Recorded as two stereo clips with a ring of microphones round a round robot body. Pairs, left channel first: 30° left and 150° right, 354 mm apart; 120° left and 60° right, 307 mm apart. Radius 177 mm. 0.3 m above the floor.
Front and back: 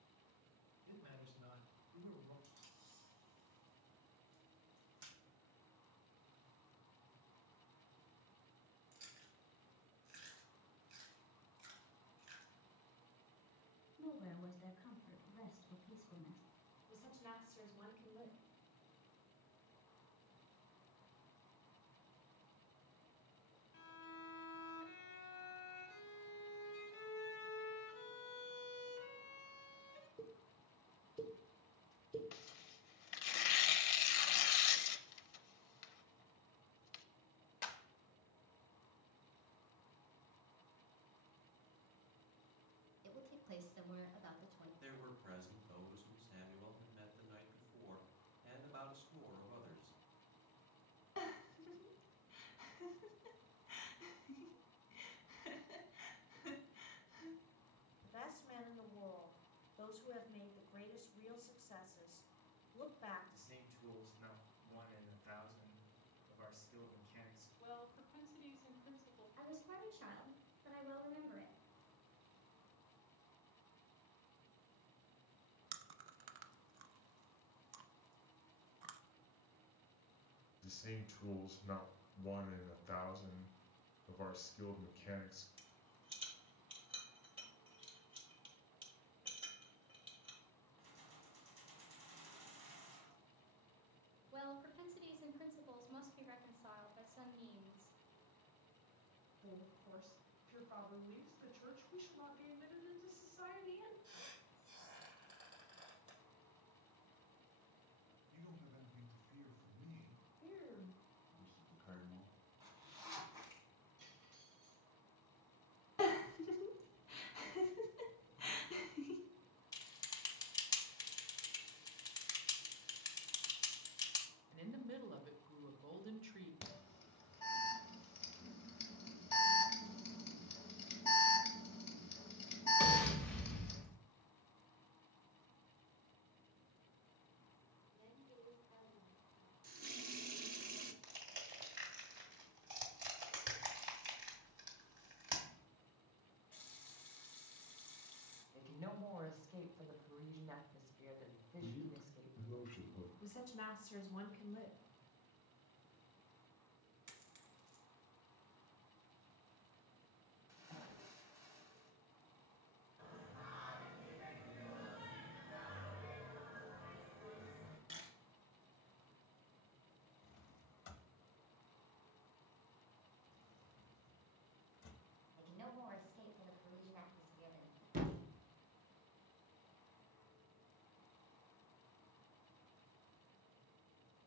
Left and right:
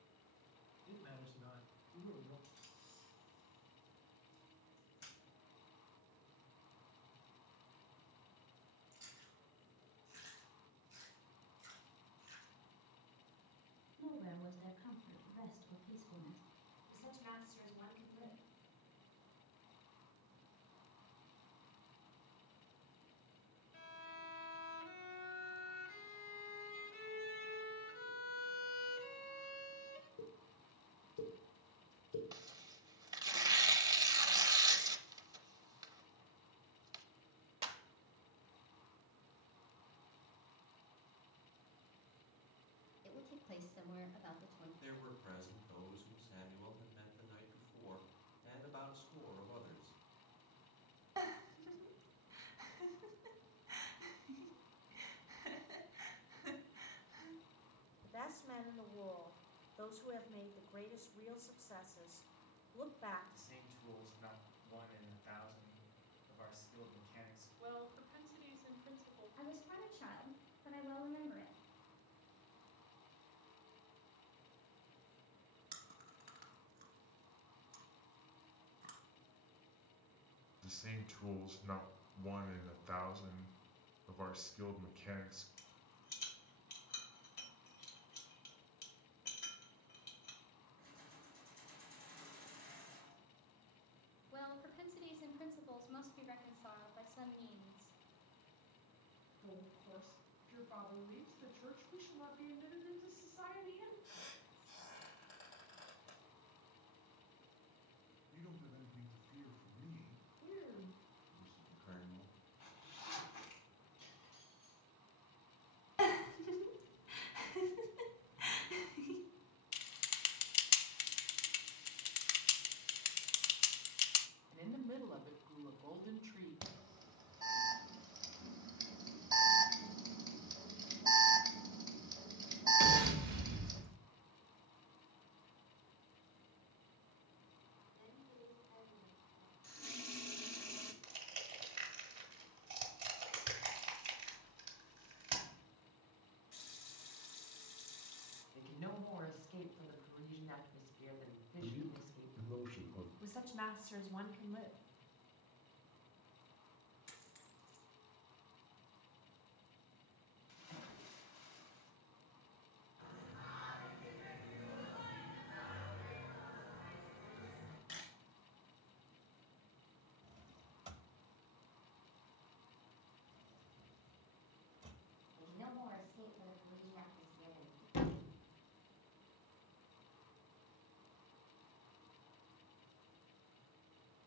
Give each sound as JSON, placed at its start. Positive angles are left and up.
{"t": 0.9, "sound": "a man speaking", "azimuth_deg": -165, "distance_m": 3.5}
{"t": 2.4, "sound": "tape being pulled", "azimuth_deg": -175, "distance_m": 4.0}
{"t": 8.9, "sound": "chewing", "azimuth_deg": -140, "distance_m": 3.0}
{"t": 14.0, "sound": "a woman speaking", "azimuth_deg": 110, "distance_m": 2.5}
{"t": 16.9, "sound": "a woman speaking", "azimuth_deg": 105, "distance_m": 3.0}
{"t": 23.7, "sound": "a violin", "azimuth_deg": 85, "distance_m": 1.1}
{"t": 30.2, "sound": "a pop", "azimuth_deg": 130, "distance_m": 3.0}
{"t": 32.3, "sound": "tearing paper", "azimuth_deg": 20, "distance_m": 0.6}
{"t": 37.6, "sound": "a clap", "azimuth_deg": -10, "distance_m": 0.8}
{"t": 43.0, "sound": "a woman speaking", "azimuth_deg": -175, "distance_m": 1.3}
{"t": 44.8, "sound": "a man speaking", "azimuth_deg": 165, "distance_m": 2.0}
{"t": 51.2, "sound": "a giggle", "azimuth_deg": 10, "distance_m": 1.0}
{"t": 58.0, "sound": "a woman speaking", "azimuth_deg": 75, "distance_m": 1.0}
{"t": 63.3, "sound": "a man speaking", "azimuth_deg": 160, "distance_m": 3.0}
{"t": 67.6, "sound": "a woman speaking", "azimuth_deg": -30, "distance_m": 1.1}
{"t": 69.4, "sound": "a woman speaking", "azimuth_deg": 170, "distance_m": 1.1}
{"t": 75.7, "sound": "chewing", "azimuth_deg": -125, "distance_m": 0.6}
{"t": 80.6, "sound": "a man speaking", "azimuth_deg": 25, "distance_m": 1.3}
{"t": 85.6, "sound": "a rattle", "azimuth_deg": 150, "distance_m": 1.3}
{"t": 90.8, "sound": "keys jangling", "azimuth_deg": -170, "distance_m": 2.0}
{"t": 94.3, "sound": "a woman speaking", "azimuth_deg": 165, "distance_m": 1.0}
{"t": 99.4, "sound": "a woman speaking", "azimuth_deg": -150, "distance_m": 4.0}
{"t": 104.0, "sound": "a squeak", "azimuth_deg": 150, "distance_m": 3.5}
{"t": 108.3, "sound": "a man speaking", "azimuth_deg": -165, "distance_m": 2.5}
{"t": 110.4, "sound": "a man speaking", "azimuth_deg": 115, "distance_m": 1.5}
{"t": 112.6, "sound": "a zipper", "azimuth_deg": 130, "distance_m": 1.9}
{"t": 114.0, "sound": "cutlery clinking", "azimuth_deg": 170, "distance_m": 3.0}
{"t": 116.0, "sound": "a giggle", "azimuth_deg": 105, "distance_m": 1.6}
{"t": 119.7, "sound": "typing on a keyboard", "azimuth_deg": 110, "distance_m": 0.5}
{"t": 124.5, "sound": "a woman speaking", "azimuth_deg": -130, "distance_m": 1.0}
{"t": 126.6, "sound": "an alarm", "azimuth_deg": -10, "distance_m": 1.2}
{"t": 132.8, "sound": "an explosion", "azimuth_deg": -50, "distance_m": 0.7}
{"t": 137.9, "sound": "a woman speaking", "azimuth_deg": 130, "distance_m": 3.0}
{"t": 139.6, "sound": "a running tap", "azimuth_deg": -170, "distance_m": 0.6}
{"t": 141.0, "sound": "crushing", "azimuth_deg": -110, "distance_m": 1.6}
{"t": 146.5, "sound": "a running tap", "azimuth_deg": 115, "distance_m": 0.9}
{"t": 148.5, "sound": "a woman speaking", "azimuth_deg": 130, "distance_m": 1.6}
{"t": 151.6, "sound": "a man speaking", "azimuth_deg": 35, "distance_m": 1.1}
{"t": 153.2, "sound": "a woman speaking", "azimuth_deg": 45, "distance_m": 1.4}
{"t": 157.1, "sound": "a dropped coin", "azimuth_deg": 180, "distance_m": 1.5}
{"t": 160.5, "sound": "a splash", "azimuth_deg": 130, "distance_m": 1.1}
{"t": 163.0, "sound": "singing", "azimuth_deg": 125, "distance_m": 2.0}
{"t": 167.9, "sound": "a camera shutter", "azimuth_deg": 135, "distance_m": 2.5}
{"t": 170.2, "sound": "a drawer", "azimuth_deg": 0, "distance_m": 0.8}
{"t": 175.4, "sound": "a woman speaking", "azimuth_deg": -140, "distance_m": 2.5}
{"t": 177.9, "sound": "a thud", "azimuth_deg": 145, "distance_m": 1.0}